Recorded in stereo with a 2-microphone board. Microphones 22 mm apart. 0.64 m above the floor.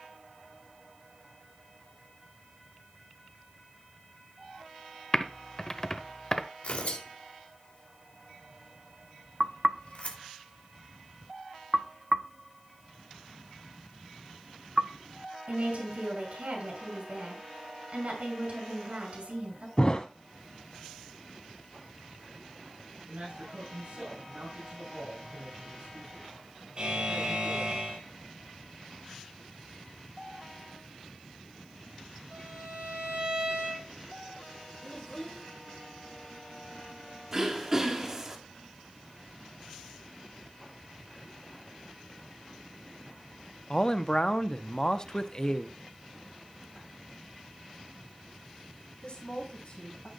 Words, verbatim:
It made him feel they cared that he was there, and that they would have been glad to see him up there. The Master Cook himself mounted to the hall connected with the all embrowned and mossed with age. This multitude of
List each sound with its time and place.
5.1 s typing on a keyboard: 25° left (ahead or behind), 0.8 m
6.6 s tearing paper: 60° left (ahead or behind), 2.5 m
9.4 s knocking: 20° right (ahead or behind), 0.6 m
15.5 s a woman speaking: 70° right (ahead or behind), 6 m
19.8 s a thud: 30° left (ahead or behind), 1.2 m
23.1 s a man speaking: 75° right (ahead or behind), 7 m
26.8 s a buzzer: 50° right (ahead or behind), 4 m
32.3 s a violin: 75° right (ahead or behind), 6 m
34.8 s a child speaking: 10° left (ahead or behind), 1.6 m
37.3 s throat clearing: 20° right (ahead or behind), 1.4 m
43.7 s a man speaking: 30° left (ahead or behind), 0.6 m
49.0 s a woman speaking: 50° left (ahead or behind), 5 m